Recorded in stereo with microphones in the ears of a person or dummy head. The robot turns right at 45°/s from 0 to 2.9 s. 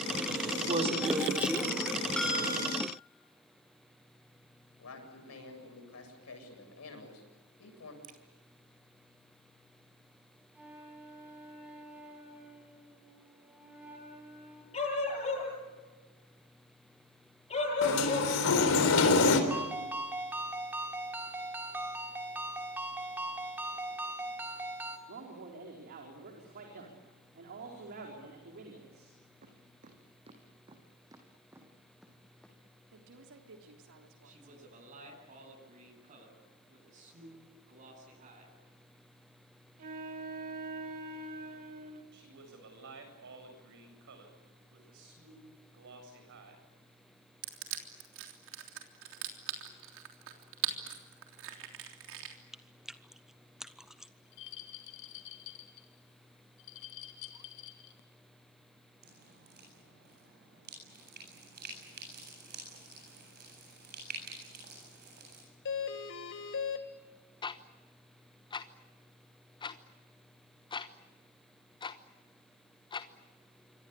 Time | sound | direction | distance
0.7 | a woman speaking | 40° right | 5 m
2.2 | a bell | 5° left (ahead or behind) | 8.5 m
4.8 | a man speaking | 90° left | 7.5 m
8.0 | a crack | 45° right (ahead or behind) | 2 m
10.5 | a flute | 10° right (ahead or behind) | 5.5 m
14.7 | a dog barking | 35° left (ahead or behind) | 9.5 m
17.8 | a sliding door | 85° left | 4 m
19.5 | a ringtone | 10° right (ahead or behind) | 2 m
25.1 | a man speaking | 55° right (ahead or behind) | 4.5 m
29.4 | footsteps | 50° right (ahead or behind) | 4.5 m
32.9 | a woman speaking | 75° right (ahead or behind) | 3 m
34.2 | a man speaking | 45° right (ahead or behind) | 8.5 m
39.8 | a flute | 45° right (ahead or behind) | 3.5 m
42.1 | a man speaking | 70° right (ahead or behind) | 8 m
47.4 | crushing | 75° right (ahead or behind) | 3.5 m
52.5 | chewing | 5° right (ahead or behind) | 0.9 m
54.2 | a rattle | 60° left (ahead or behind) | 2.5 m
59.0 | dripping | 55° right (ahead or behind) | 8 m
65.7 | a doorbell | 65° left (ahead or behind) | 1.8 m
67.4 | ticking | 25° left (ahead or behind) | 1.1 m